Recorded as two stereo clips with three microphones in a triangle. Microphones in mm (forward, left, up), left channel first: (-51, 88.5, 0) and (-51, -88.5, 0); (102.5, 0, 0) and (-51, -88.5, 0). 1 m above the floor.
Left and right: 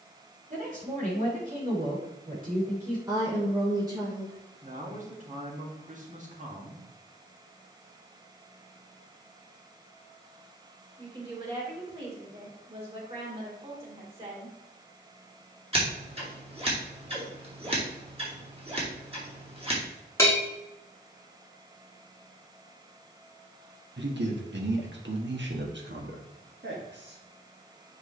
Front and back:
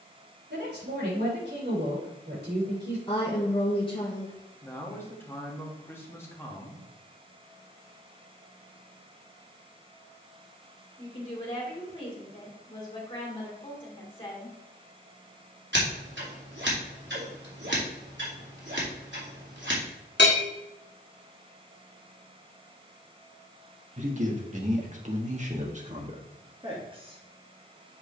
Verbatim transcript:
The next morning, when the king awoke, what do you think he found? I am your only child. Now is the time of Christmas come. You can do whatever you please with it, was what Grandmother Fulton had said. Did he give any explanation of his conduct? X.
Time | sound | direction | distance
0.5 | a woman speaking | 135° right | 3.5 m
3.1 | a woman speaking | 25° right | 1.1 m
4.6 | a man speaking | 45° right | 1.9 m
11.0 | a woman speaking | 30° right | 3.5 m
15.7 | scissors | 150° right | 2.5 m
20.2 | a bell | 15° left | 1.4 m
24.0 | a man speaking | 100° right | 1.5 m
26.6 | a man speaking | 90° right | 1.9 m